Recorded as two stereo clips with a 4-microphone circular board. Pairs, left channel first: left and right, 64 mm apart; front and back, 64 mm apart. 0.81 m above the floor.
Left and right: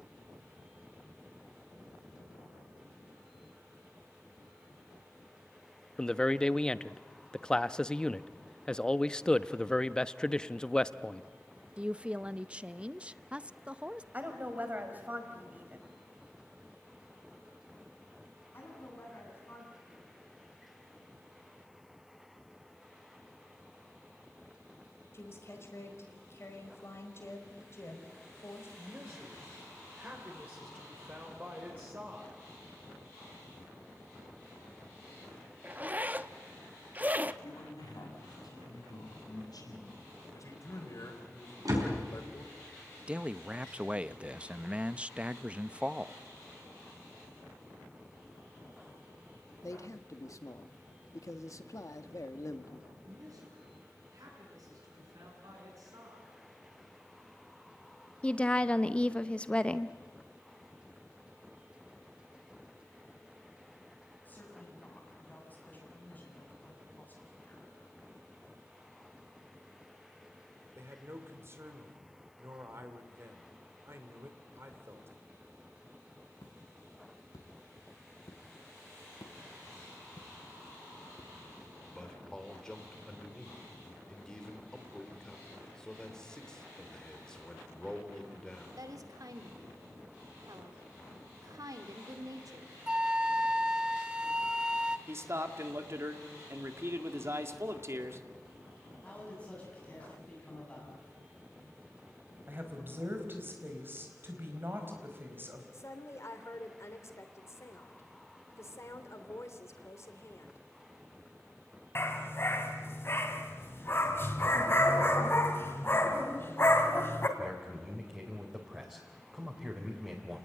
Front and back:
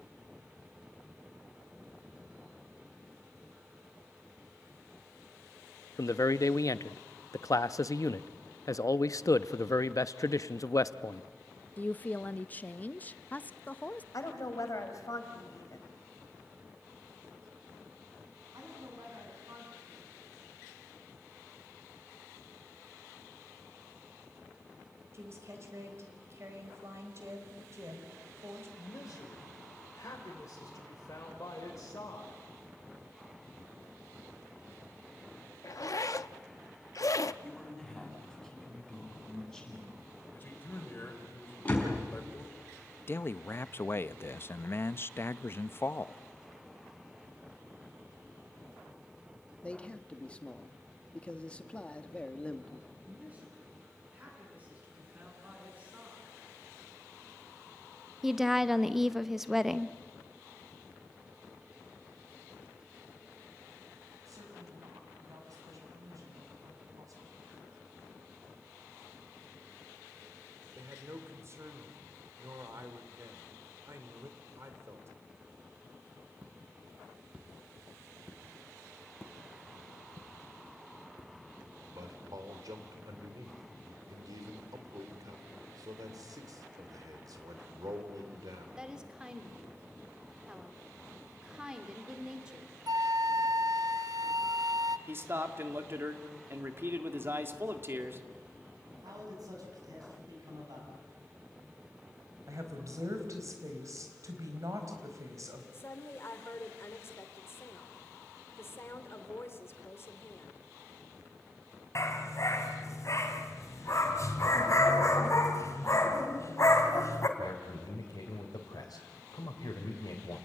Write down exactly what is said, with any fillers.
From the very day we entered, the class as a unit has always stood for the very best traditions of West Point. Do you feel any change? Ask the horse. I don't know whether I respond to you even. I don't know whether I respond to you. She was catch-rigged, carrying a flying jib, jib, full of music. Happiness is to be found by its side. Daly raps away at this, and the man staggers and falls. They'd have to be small, because the supply is very limited. He died on the eve of his wedding. They had no concern, nor I with them. I knew it, I felt it. But Paul jumped underneath and gave an upward cut, so that six of the heads went rolling down. That is kind of you, Helen. Kind and good-natured. He stopped and looked at her and repeated with his eyes full of tears, "How did such a catastrophe come about?" I have observed his face to be not the face of... Suddenly I heard an unexpected sound, the sound of voices close at hand. They're communicating with the press. Come up here to meet me at once.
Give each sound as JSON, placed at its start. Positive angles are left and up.
{"t": 6.0, "sound": "a man speaking", "azimuth_deg": 15, "distance_m": 0.7}
{"t": 11.8, "sound": "a woman speaking", "azimuth_deg": -35, "distance_m": 0.6}
{"t": 14.1, "sound": "a woman speaking", "azimuth_deg": -25, "distance_m": 3.5}
{"t": 18.5, "sound": "a woman speaking", "azimuth_deg": 145, "distance_m": 9.0}
{"t": 25.1, "sound": "a woman speaking", "azimuth_deg": 135, "distance_m": 5.0}
{"t": 28.8, "sound": "a man speaking", "azimuth_deg": -35, "distance_m": 3.5}
{"t": 35.6, "sound": "a zipper", "azimuth_deg": -25, "distance_m": 0.7}
{"t": 37.4, "sound": "a man speaking", "azimuth_deg": 85, "distance_m": 8.5}
{"t": 40.3, "sound": "a man speaking", "azimuth_deg": 60, "distance_m": 4.0}
{"t": 41.6, "sound": "a door slam", "azimuth_deg": -65, "distance_m": 6.0}
{"t": 43.1, "sound": "a man speaking", "azimuth_deg": -30, "distance_m": 0.5}
{"t": 49.6, "sound": "a man speaking", "azimuth_deg": 70, "distance_m": 1.4}
{"t": 53.0, "sound": "a man speaking", "azimuth_deg": -115, "distance_m": 9.0}
{"t": 58.2, "sound": "a woman speaking", "azimuth_deg": 110, "distance_m": 0.8}
{"t": 64.2, "sound": "a woman speaking", "azimuth_deg": 155, "distance_m": 7.0}
{"t": 70.8, "sound": "a man speaking", "azimuth_deg": -135, "distance_m": 3.0}
{"t": 76.4, "sound": "footsteps", "azimuth_deg": 115, "distance_m": 5.0}
{"t": 81.8, "sound": "a man speaking", "azimuth_deg": 170, "distance_m": 3.5}
{"t": 88.8, "sound": "a woman speaking", "azimuth_deg": -100, "distance_m": 2.5}
{"t": 92.9, "sound": "a flute", "azimuth_deg": -165, "distance_m": 0.8}
{"t": 95.1, "sound": "a man speaking", "azimuth_deg": -130, "distance_m": 2.0}
{"t": 99.0, "sound": "a man speaking", "azimuth_deg": 160, "distance_m": 8.5}
{"t": 102.5, "sound": "a woman speaking", "azimuth_deg": -145, "distance_m": 4.5}
{"t": 105.7, "sound": "a woman speaking", "azimuth_deg": 50, "distance_m": 2.5}
{"t": 112.0, "sound": "a dog barking", "azimuth_deg": 40, "distance_m": 3.0}
{"t": 117.4, "sound": "a man speaking", "azimuth_deg": -15, "distance_m": 3.0}